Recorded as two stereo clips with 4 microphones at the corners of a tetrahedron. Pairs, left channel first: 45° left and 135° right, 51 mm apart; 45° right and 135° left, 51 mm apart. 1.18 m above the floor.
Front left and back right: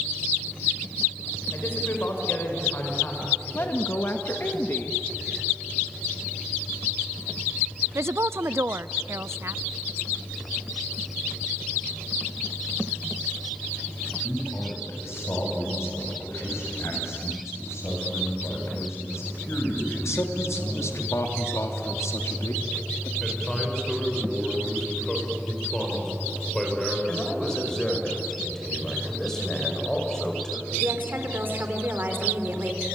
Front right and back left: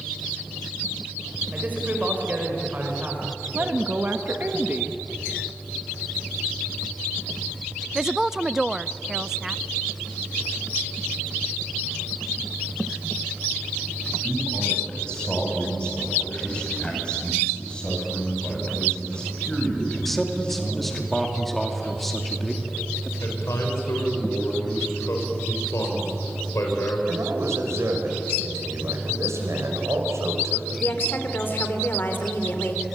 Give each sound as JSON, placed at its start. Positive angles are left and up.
{"t": 1.5, "sound": "a man speaking", "azimuth_deg": 80, "distance_m": 5.0}
{"t": 3.5, "sound": "a woman speaking", "azimuth_deg": 85, "distance_m": 1.4}
{"t": 8.0, "sound": "a woman speaking", "azimuth_deg": -145, "distance_m": 0.5}
{"t": 14.2, "sound": "a man speaking", "azimuth_deg": 25, "distance_m": 8.5}
{"t": 19.9, "sound": "a man speaking", "azimuth_deg": 40, "distance_m": 3.0}
{"t": 23.2, "sound": "a man speaking", "azimuth_deg": -35, "distance_m": 6.0}
{"t": 27.1, "sound": "a man speaking", "azimuth_deg": 125, "distance_m": 6.0}
{"t": 30.8, "sound": "a woman speaking", "azimuth_deg": -90, "distance_m": 3.5}